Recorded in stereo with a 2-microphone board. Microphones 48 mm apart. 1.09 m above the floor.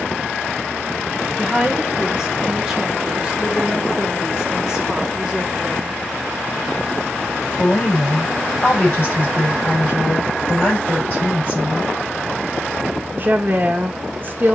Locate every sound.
1.4 s a woman speaking: 15° right (ahead or behind), 2.5 m
7.6 s a woman speaking: 25° left (ahead or behind), 5.5 m
13.2 s a woman speaking: 45° right (ahead or behind), 0.9 m